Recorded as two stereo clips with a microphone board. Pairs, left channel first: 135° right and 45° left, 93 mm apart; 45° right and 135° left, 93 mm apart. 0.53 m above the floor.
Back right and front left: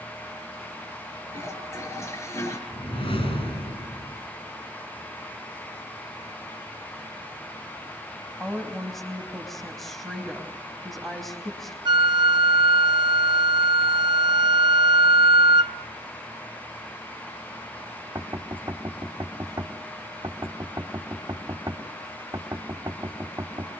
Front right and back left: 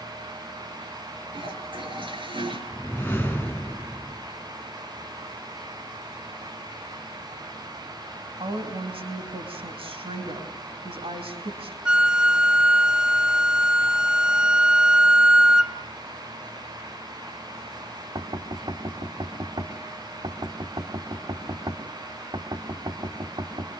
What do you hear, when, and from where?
1.3 s a toilet flushing: 165° left, 4 m
2.7 s a whoosh: 115° right, 6.5 m
8.4 s a woman speaking: 140° left, 3 m
11.8 s a flute: 60° left, 0.7 m
18.1 s knocking: 105° left, 1.7 m